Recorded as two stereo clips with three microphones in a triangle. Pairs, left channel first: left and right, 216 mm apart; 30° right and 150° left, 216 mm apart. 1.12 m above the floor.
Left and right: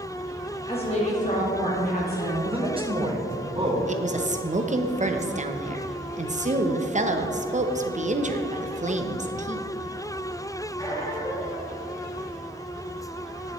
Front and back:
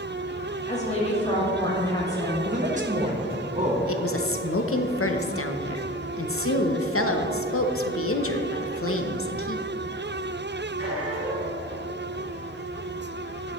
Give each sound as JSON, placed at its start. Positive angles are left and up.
{"t": 0.7, "sound": "a woman speaking", "azimuth_deg": 25, "distance_m": 1.7}
{"t": 2.5, "sound": "a man speaking", "azimuth_deg": -155, "distance_m": 1.2}
{"t": 3.9, "sound": "a woman speaking", "azimuth_deg": -30, "distance_m": 0.7}
{"t": 10.8, "sound": "a squeak", "azimuth_deg": 160, "distance_m": 1.1}